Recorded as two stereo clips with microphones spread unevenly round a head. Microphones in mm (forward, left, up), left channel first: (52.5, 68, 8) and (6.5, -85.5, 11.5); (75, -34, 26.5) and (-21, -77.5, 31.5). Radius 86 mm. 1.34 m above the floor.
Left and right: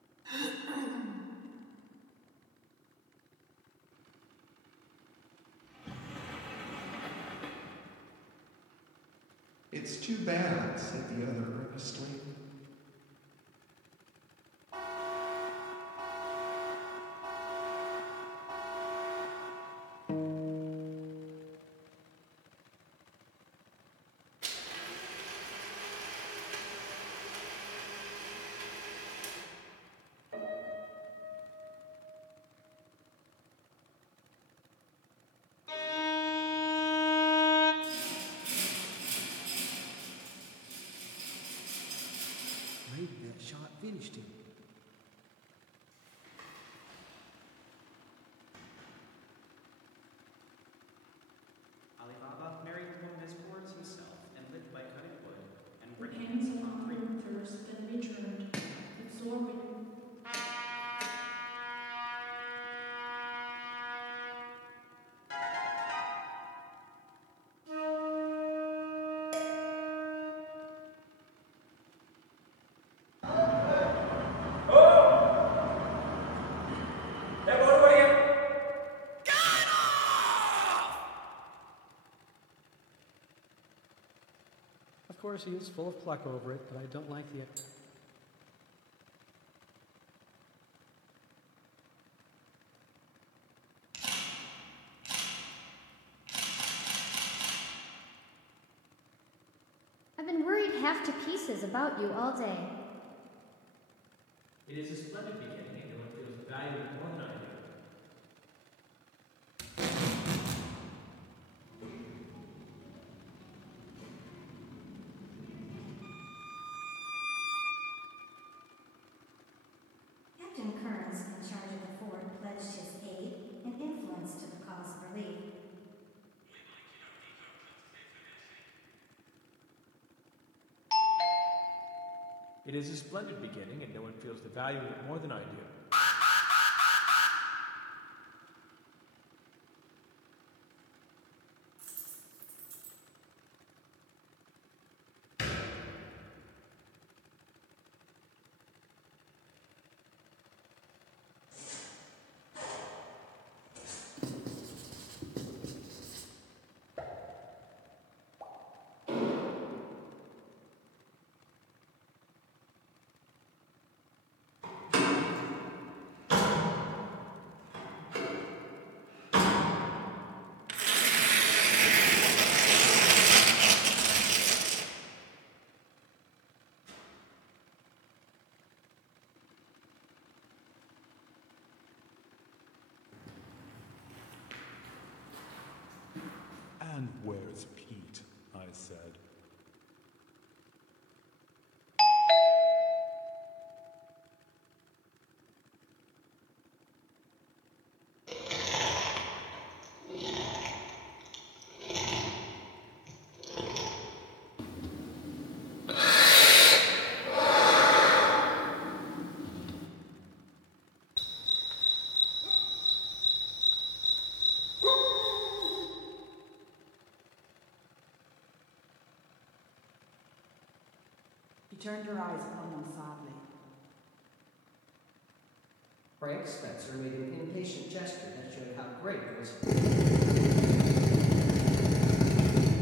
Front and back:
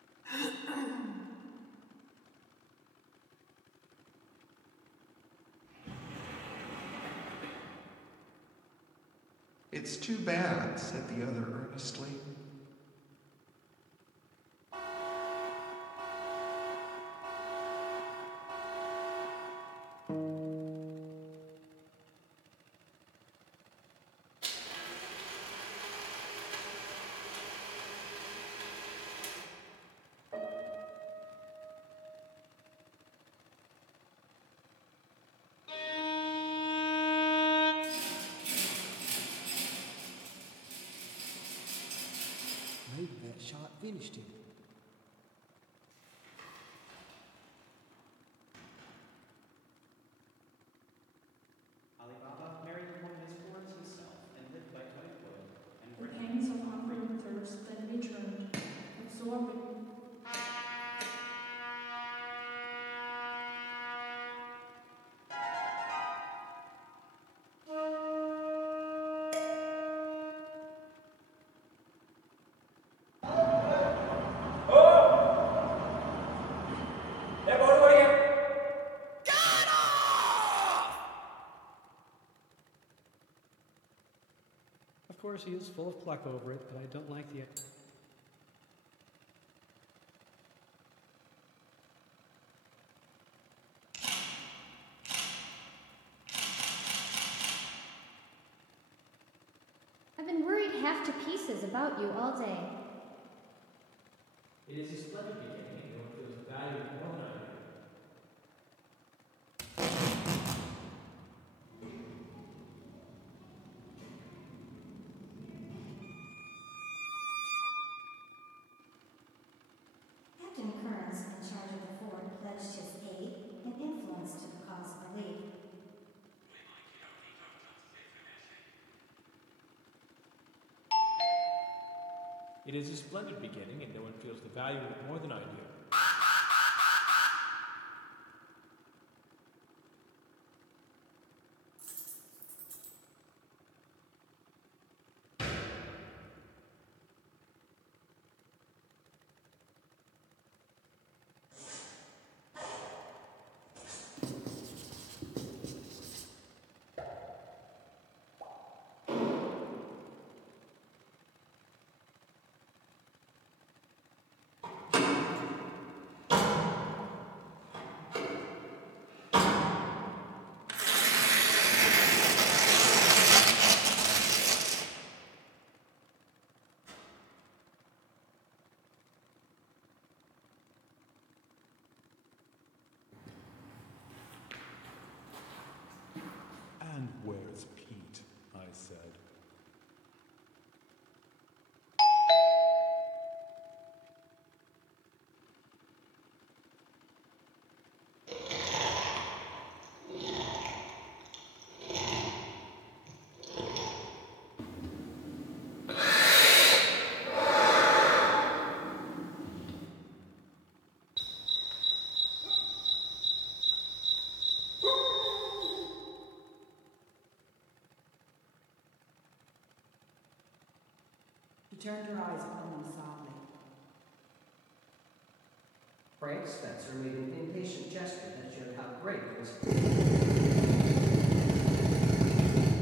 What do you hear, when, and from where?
0.2 s throat clearing: 40° right, 1.2 m
5.6 s a sliding door: 165° left, 1.4 m
9.7 s a woman speaking: 60° right, 1.9 m
14.7 s a buzzer: 160° right, 0.9 m
20.1 s a guitar: 75° left, 0.5 m
24.4 s a blender: 145° right, 1.2 m
30.3 s a piano: 105° right, 4 m
35.7 s a violin: 10° left, 0.6 m
37.8 s a rattle: 160° right, 3 m
42.9 s a man speaking: 115° right, 0.7 m
45.9 s tapping: 175° right, 3.5 m
52.0 s a man speaking: 70° left, 2.0 m
56.0 s a woman speaking: 95° right, 4 m
58.5 s chopping: 155° left, 1.2 m
60.2 s a trumpet: 30° right, 2 m
65.3 s a ringtone: 75° left, 5.5 m
67.7 s a flute: 120° right, 2 m
69.3 s dishes clattering: 175° right, 1.6 m
73.2 s a shout: 135° right, 2.5 m
79.2 s a shout: 105° right, 0.8 m
85.1 s a man speaking: 10° left, 0.5 m
87.6 s tapping: 65° right, 0.6 m
93.9 s a camera shutter: 165° right, 1.8 m
100.2 s a woman speaking: 145° left, 0.6 m
104.7 s a man speaking: 65° left, 5 m
109.6 s tape being pulled: 90° right, 1.2 m
111.6 s a child speaking: 20° left, 4 m
116.0 s a violin: 165° left, 1.2 m
120.4 s a woman speaking: 5° right, 2.5 m
126.5 s whispering: 105° right, 3 m
130.9 s a doorbell: 10° left, 1.3 m
132.7 s a man speaking: 10° left, 1.0 m
135.9 s an alarm: 30° left, 1.0 m
141.8 s a dropped coin: 125° right, 3.5 m
145.4 s a thud: 85° left, 2 m
151.5 s a zipper: 125° left, 3 m
154.2 s writing: 155° right, 0.9 m
157.0 s a pop: straight behind, 1.8 m
159.1 s an explosion: 160° right, 3.5 m
164.6 s a door slam: 125° right, 4 m
170.7 s tearing paper: 115° right, 0.7 m
176.8 s a whoosh: 90° right, 5 m
183.1 s footsteps: 165° right, 1.5 m; by 186.7 s 130° right, 4 m
186.8 s a man speaking: 25° left, 0.6 m
192.0 s a doorbell: 10° right, 0.7 m
198.3 s chewing: 160° left, 1.1 m
204.6 s breathing: 60° left, 0.8 m
211.2 s a dog barking: 135° left, 1.1 m
214.9 s a chime: 10° left, 0.9 m
221.7 s a woman speaking: 170° left, 1.5 m
226.2 s a man speaking: 140° left, 1.8 m
229.6 s a drill: 140° left, 1.0 m